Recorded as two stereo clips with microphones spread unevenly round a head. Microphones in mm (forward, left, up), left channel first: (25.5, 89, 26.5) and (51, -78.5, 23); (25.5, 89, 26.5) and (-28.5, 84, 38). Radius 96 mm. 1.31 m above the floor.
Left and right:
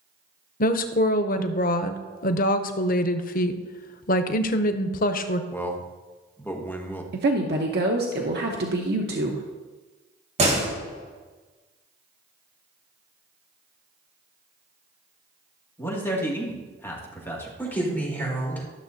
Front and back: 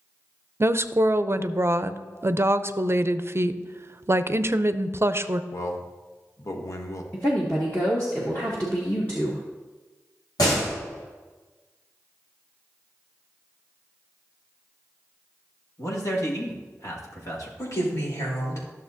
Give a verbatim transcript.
No squirrel went abroad, a dog's belated feet, like intermittent plush were. Well, but when will... If anybody goes, it will have to be you two. What is there to eat? Asked the professor. Forgive me, Harold.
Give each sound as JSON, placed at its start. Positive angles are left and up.
{"t": 0.6, "sound": "a woman speaking", "azimuth_deg": 140, "distance_m": 0.6}
{"t": 5.5, "sound": "a man speaking", "azimuth_deg": 20, "distance_m": 1.1}
{"t": 7.1, "sound": "a woman speaking", "azimuth_deg": -60, "distance_m": 0.9}
{"t": 10.4, "sound": "a door slam", "azimuth_deg": -30, "distance_m": 1.9}
{"t": 15.8, "sound": "a man speaking", "azimuth_deg": 25, "distance_m": 2.0}
{"t": 17.6, "sound": "a woman speaking", "azimuth_deg": 20, "distance_m": 4.0}